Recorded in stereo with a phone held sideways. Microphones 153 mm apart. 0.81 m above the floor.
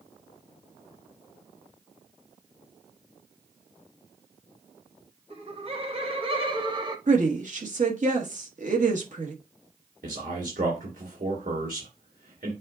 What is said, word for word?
Pretty, she said. Yes, it is pretty. His eyes dropped before hers, and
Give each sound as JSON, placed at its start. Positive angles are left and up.
{"t": 5.3, "sound": "laughter", "side_deg": -40, "distance_m": 1.6}
{"t": 7.1, "sound": "a woman speaking", "side_deg": -60, "distance_m": 1.6}
{"t": 10.0, "sound": "a man speaking", "side_deg": -75, "distance_m": 3.5}